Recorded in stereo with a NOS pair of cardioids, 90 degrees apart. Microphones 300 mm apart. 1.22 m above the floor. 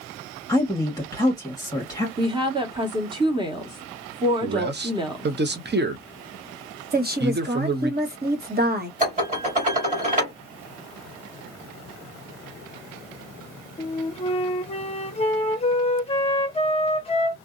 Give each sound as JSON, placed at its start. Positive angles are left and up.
{"t": 0.5, "sound": "a woman speaking", "azimuth_deg": 15, "distance_m": 1.1}
{"t": 2.2, "sound": "a woman speaking", "azimuth_deg": -15, "distance_m": 1.3}
{"t": 4.4, "sound": "a man speaking", "azimuth_deg": -35, "distance_m": 0.7}
{"t": 6.9, "sound": "a woman speaking", "azimuth_deg": -30, "distance_m": 1.1}
{"t": 9.0, "sound": "dishes clattering", "azimuth_deg": -25, "distance_m": 1.7}
{"t": 13.8, "sound": "a flute", "azimuth_deg": 20, "distance_m": 0.8}